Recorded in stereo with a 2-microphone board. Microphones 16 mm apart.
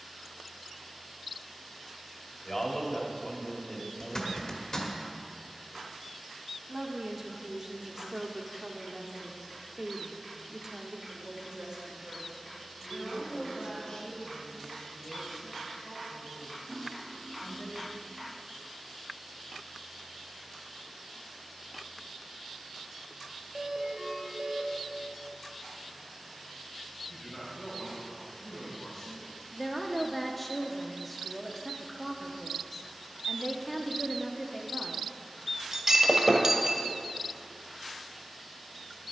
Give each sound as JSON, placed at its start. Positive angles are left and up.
{"t": 2.5, "sound": "a man speaking", "side_deg": 30, "distance_m": 1.6}
{"t": 4.0, "sound": "a zipper", "side_deg": 40, "distance_m": 1.6}
{"t": 6.7, "sound": "a woman speaking", "side_deg": -30, "distance_m": 1.2}
{"t": 11.1, "sound": "a woman speaking", "side_deg": -65, "distance_m": 2.5}
{"t": 12.8, "sound": "a woman speaking", "side_deg": 45, "distance_m": 2.5}
{"t": 16.7, "sound": "cutlery clinking", "side_deg": -10, "distance_m": 1.7}
{"t": 23.5, "sound": "a doorbell", "side_deg": -45, "distance_m": 3.0}
{"t": 27.1, "sound": "a man speaking", "side_deg": 30, "distance_m": 4.0}
{"t": 29.5, "sound": "a woman speaking", "side_deg": 10, "distance_m": 0.9}
{"t": 35.7, "sound": "breaking glass", "side_deg": -35, "distance_m": 1.5}